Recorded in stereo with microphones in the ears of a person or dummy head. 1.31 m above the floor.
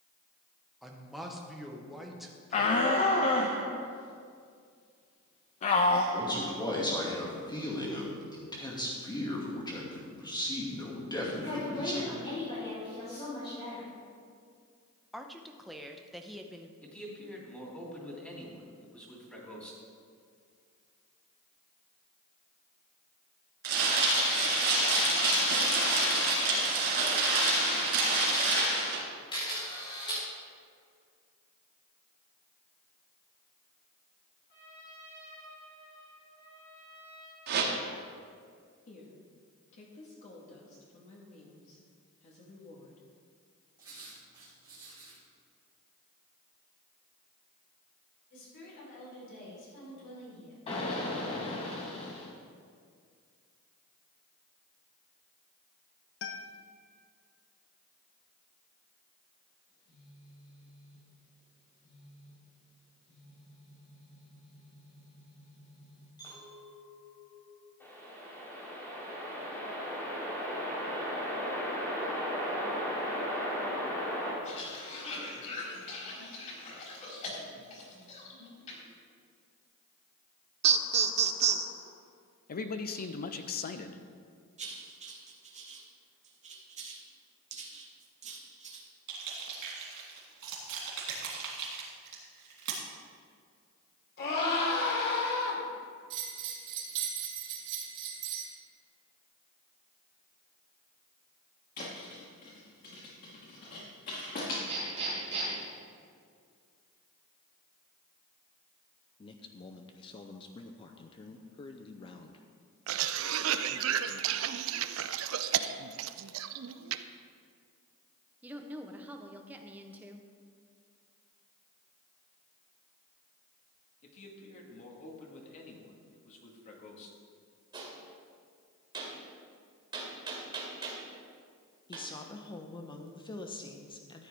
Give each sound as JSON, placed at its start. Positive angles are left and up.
{"t": 0.8, "sound": "a man speaking", "side_deg": 0, "distance_m": 1.1}
{"t": 2.5, "sound": "a shout", "side_deg": 40, "distance_m": 0.7}
{"t": 6.1, "sound": "a man speaking", "side_deg": 20, "distance_m": 2.0}
{"t": 11.4, "sound": "a woman speaking", "side_deg": 30, "distance_m": 3.0}
{"t": 15.1, "sound": "a woman speaking", "side_deg": 0, "distance_m": 0.7}
{"t": 16.8, "sound": "a man speaking", "side_deg": 5, "distance_m": 2.5}
{"t": 23.6, "sound": "crumpling", "side_deg": -60, "distance_m": 3.5}
{"t": 29.3, "sound": "a camera shutter", "side_deg": 25, "distance_m": 4.0}
{"t": 34.5, "sound": "a trumpet", "side_deg": 65, "distance_m": 4.0}
{"t": 37.5, "sound": "a whoosh", "side_deg": -60, "distance_m": 1.5}
{"t": 38.9, "sound": "a woman speaking", "side_deg": 40, "distance_m": 1.6}
{"t": 43.8, "sound": "writing", "side_deg": -20, "distance_m": 4.0}
{"t": 48.3, "sound": "a woman speaking", "side_deg": 65, "distance_m": 4.5}
{"t": 50.7, "sound": "an explosion", "side_deg": 30, "distance_m": 2.5}
{"t": 56.2, "sound": "a guitar", "side_deg": 80, "distance_m": 0.9}
{"t": 59.7, "sound": "a phone buzzing", "side_deg": 60, "distance_m": 5.0}
{"t": 66.2, "sound": "a clink", "side_deg": 20, "distance_m": 4.0}
{"t": 67.8, "sound": "a whoosh", "side_deg": 10, "distance_m": 3.0}
{"t": 74.4, "sound": "a cough", "side_deg": 45, "distance_m": 4.0}
{"t": 80.6, "sound": "laughter", "side_deg": -35, "distance_m": 0.6}
{"t": 82.5, "sound": "a man speaking", "side_deg": 50, "distance_m": 0.7}
{"t": 84.6, "sound": "writing", "side_deg": -35, "distance_m": 1.3}
{"t": 89.1, "sound": "crushing", "side_deg": -60, "distance_m": 2.5}
{"t": 94.2, "sound": "a scream", "side_deg": 60, "distance_m": 3.5}
{"t": 96.1, "sound": "a bell", "side_deg": -80, "distance_m": 4.0}
{"t": 101.8, "sound": "a thud", "side_deg": 50, "distance_m": 4.0}
{"t": 104.7, "sound": "hammering", "side_deg": -30, "distance_m": 3.5}
{"t": 109.2, "sound": "a man speaking", "side_deg": 25, "distance_m": 0.5}
{"t": 112.9, "sound": "a cough", "side_deg": -70, "distance_m": 0.6}
{"t": 118.4, "sound": "a woman speaking", "side_deg": -10, "distance_m": 0.8}
{"t": 124.0, "sound": "a man speaking", "side_deg": 40, "distance_m": 1.8}
{"t": 127.7, "sound": "a gunshot", "side_deg": -25, "distance_m": 1.8}
{"t": 131.9, "sound": "a woman speaking", "side_deg": 25, "distance_m": 0.8}